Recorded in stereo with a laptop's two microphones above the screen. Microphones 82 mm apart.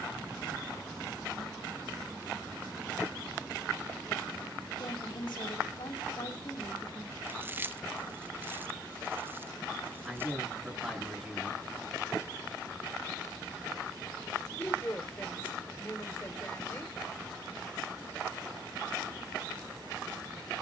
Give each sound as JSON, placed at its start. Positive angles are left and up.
{"t": 4.8, "sound": "a woman speaking", "side_deg": 70, "distance_m": 2.0}
{"t": 7.3, "sound": "chewing", "side_deg": -25, "distance_m": 0.6}
{"t": 10.1, "sound": "a man speaking", "side_deg": -10, "distance_m": 8.0}
{"t": 14.6, "sound": "a woman speaking", "side_deg": 25, "distance_m": 4.0}